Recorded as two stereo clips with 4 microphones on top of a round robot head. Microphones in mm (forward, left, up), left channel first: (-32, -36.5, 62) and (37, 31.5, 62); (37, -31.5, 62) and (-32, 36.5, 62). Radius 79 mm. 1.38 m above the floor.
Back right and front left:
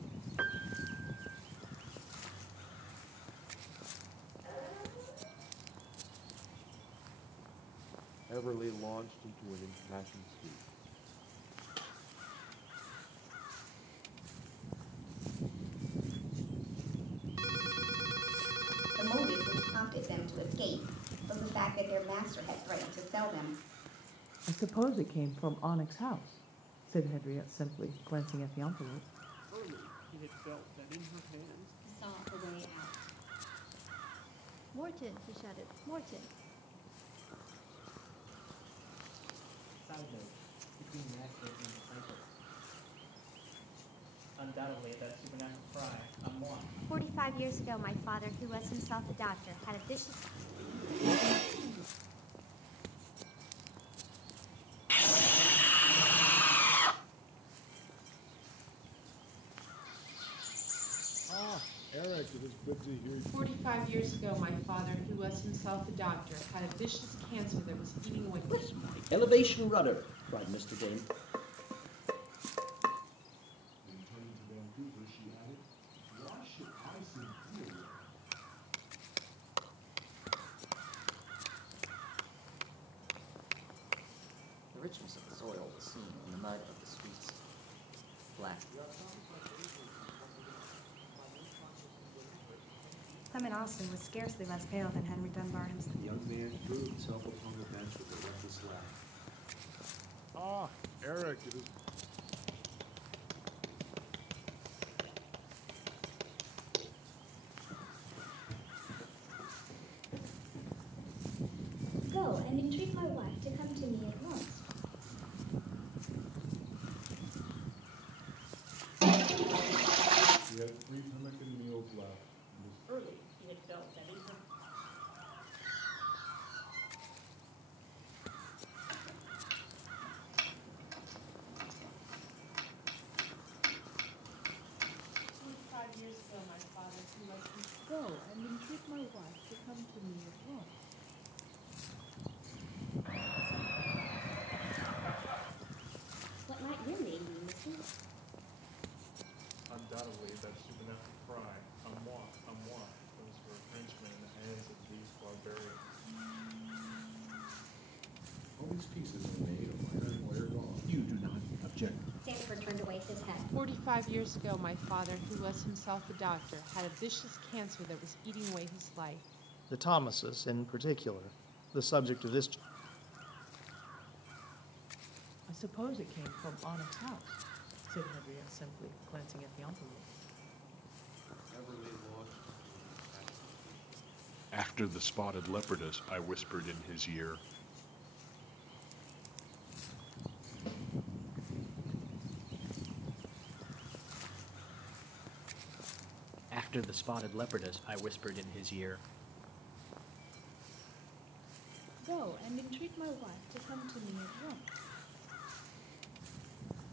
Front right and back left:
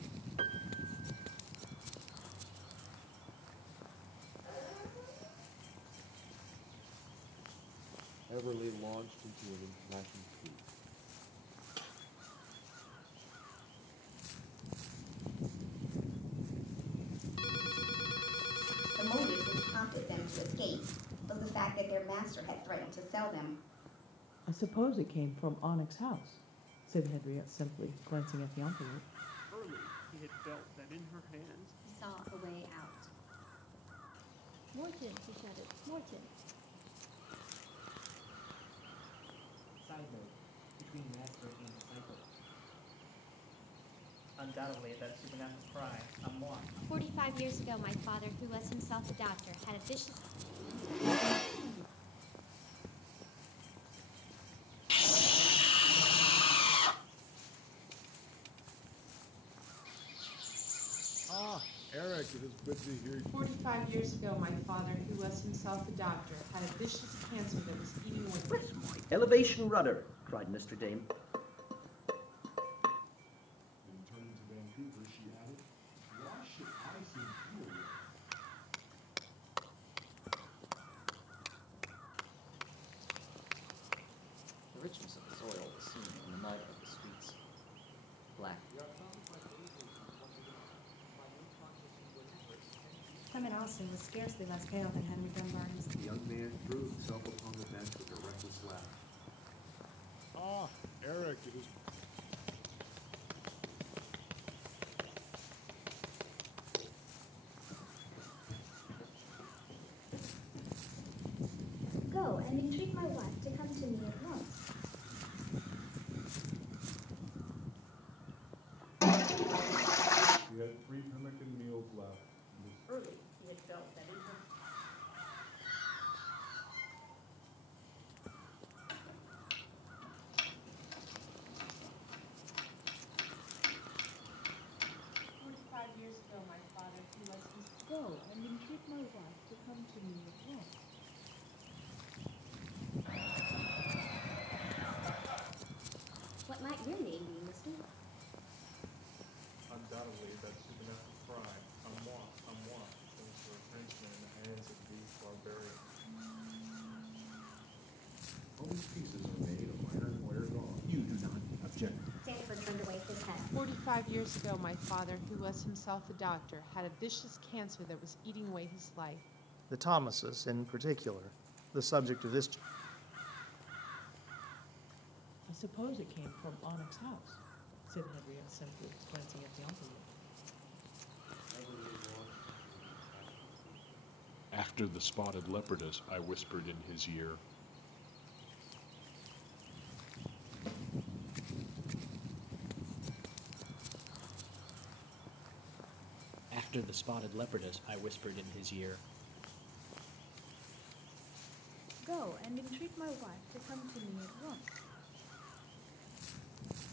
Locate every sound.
0.4 s a piano: 120° left, 0.5 m
4.4 s a squeak: 50° right, 8.5 m
8.3 s a man speaking: 150° left, 0.7 m
11.8 s breaking glass: 90° left, 3 m
17.4 s a ringtone: 10° right, 1.2 m
19.0 s a woman speaking: straight ahead, 4 m
24.5 s a woman speaking: 65° right, 0.7 m
29.5 s a man speaking: 50° left, 1.3 m
31.9 s a woman speaking: 105° right, 3 m
34.7 s a woman speaking: 135° left, 1.0 m
39.8 s a man speaking: 65° right, 3.5 m
44.4 s a man speaking: 45° left, 3.5 m
46.9 s a woman speaking: 70° right, 1.1 m
50.4 s a zipper: 40° left, 0.5 m
54.9 s a scream: 65° right, 1.2 m
59.9 s a bird: 80° right, 3 m
61.3 s a man speaking: 125° right, 0.6 m
63.3 s a woman speaking: 80° left, 4 m
68.5 s a man speaking: 115° right, 1.1 m
71.1 s dishes clattering: 105° left, 0.6 m
73.8 s a man speaking: 60° left, 9.5 m
78.3 s a clap: 45° left, 0.6 m
84.7 s a man speaking: 5° right, 1.7 m
88.7 s a man speaking: 10° left, 2 m
93.3 s a woman speaking: 50° right, 2.0 m
96.0 s a man speaking: 25° left, 3 m
100.3 s a man speaking: 25° right, 0.7 m
101.9 s a clap: 60° left, 1.1 m
107.7 s running footsteps: 30° right, 5 m; by 112.0 s 80° right, 8 m
112.1 s a woman speaking: 15° left, 4.5 m
119.0 s a toilet flushing: 15° left, 0.8 m
120.5 s a man speaking: 70° left, 2.5 m
122.9 s a man speaking: 10° left, 3.5 m
124.5 s a bird: 10° right, 7 m
128.9 s chopping: 15° right, 2.5 m
135.4 s a woman speaking: 85° right, 7 m
137.8 s a woman speaking: 20° right, 1.3 m
143.1 s laughter: 60° right, 6.5 m
146.5 s a woman speaking: 105° right, 2.5 m
149.7 s a man speaking: 90° left, 2.5 m
156.0 s a pop: 80° left, 10 m
158.6 s a man speaking: 60° left, 4 m
160.9 s a man speaking: 80° left, 1.5 m
162.2 s a woman speaking: 70° left, 4 m
163.6 s a woman speaking: 5° left, 0.6 m
169.7 s a man speaking: 175° right, 0.6 m
175.5 s a woman speaking: 50° right, 1.2 m
181.5 s a man speaking: 40° right, 3.5 m
184.5 s a man speaking: 55° right, 0.7 m
190.7 s a snare drum: 95° right, 3 m
196.5 s a man speaking: 125° left, 0.7 m
202.0 s a woman speaking: 65° left, 1.4 m
204.7 s a finger snap: 115° right, 3.5 m